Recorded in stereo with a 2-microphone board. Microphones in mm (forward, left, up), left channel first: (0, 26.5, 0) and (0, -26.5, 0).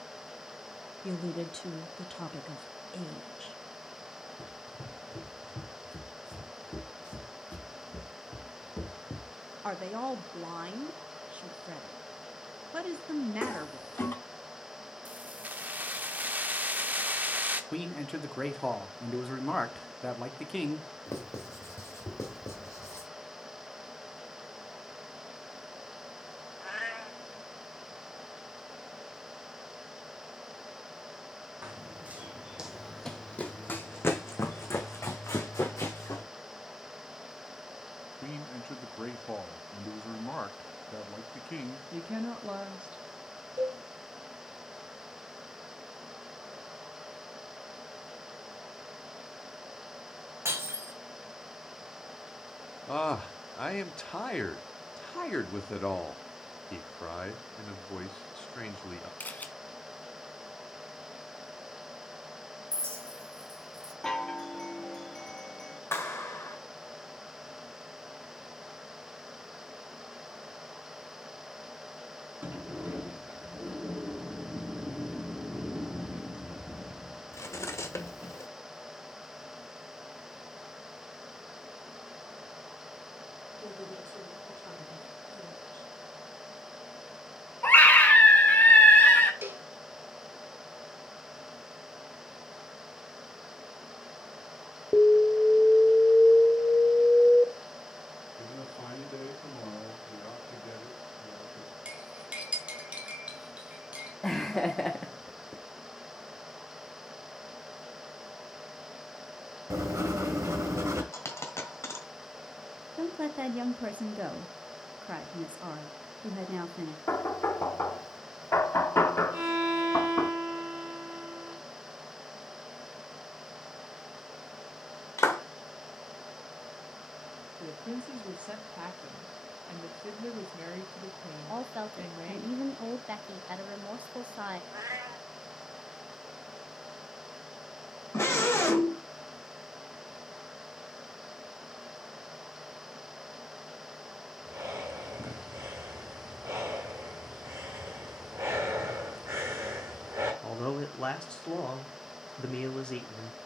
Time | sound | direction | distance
1.0 | a woman speaking | 10° left (ahead or behind) | 0.6 m
4.4 | running footsteps | 65° left (ahead or behind) | 3.5 m
9.6 | a woman speaking | 25° right (ahead or behind) | 0.5 m
13.4 | a toilet flushing | 50° left (ahead or behind) | 1.1 m
15.1 | keys jangling | 35° right (ahead or behind) | 0.8 m
17.7 | a man speaking | 5° left (ahead or behind) | 1.0 m
21.1 | writing | 75° left (ahead or behind) | 2.0 m
26.6 | a cat meowing | 5° left (ahead or behind) | 0.6 m
31.6 | running footsteps | 40° right (ahead or behind) | 1.8 m
38.2 | a man speaking | 20° left (ahead or behind) | 0.8 m
41.9 | a woman speaking | 20° right (ahead or behind) | 0.7 m
43.6 | a cowbell | 70° right (ahead or behind) | 2 m
50.5 | breaking glass | 60° right (ahead or behind) | 2 m
52.9 | a man speaking | 15° left (ahead or behind) | 0.9 m
59.2 | a camera shutter | 35° left (ahead or behind) | 1.0 m
62.7 | a clink | 55° right (ahead or behind) | 0.8 m
64.0 | a chime | 15° left (ahead or behind) | 0.6 m
65.9 | a clap | 60° left (ahead or behind) | 1.9 m
72.4 | a sliding door | 40° right (ahead or behind) | 3 m
77.3 | cutlery clinking | 70° left (ahead or behind) | 1.1 m
83.6 | a woman speaking | 45° left (ahead or behind) | 2 m
87.6 | a scream | 40° left (ahead or behind) | 2.5 m
89.4 | a cowbell | 50° right (ahead or behind) | 0.8 m
94.9 | an alarm | 10° left (ahead or behind) | 0.8 m
98.4 | a man speaking | 55° left (ahead or behind) | 3.5 m
101.8 | cutlery clinking | 25° right (ahead or behind) | 2.5 m
104.2 | laughter | 10° left (ahead or behind) | 1.0 m
109.7 | writing | 85° right | 1.5 m
111.1 | a dropped coin | 70° left (ahead or behind) | 1.7 m
113.0 | a woman speaking | 30° right (ahead or behind) | 0.7 m
117.1 | knocking | 60° left (ahead or behind) | 1.0 m
119.3 | a violin | 50° right (ahead or behind) | 2.5 m
125.2 | a clap | 70° left (ahead or behind) | 1.5 m
127.6 | a woman speaking | 25° right (ahead or behind) | 0.8 m
131.5 | a woman speaking | 30° right (ahead or behind) | 0.7 m
134.7 | a cat meowing | 75° right (ahead or behind) | 0.6 m
138.1 | a scream | 70° left (ahead or behind) | 3.5 m
144.5 | breathing | 65° right (ahead or behind) | 1.8 m
150.4 | a man speaking | 20° left (ahead or behind) | 1.3 m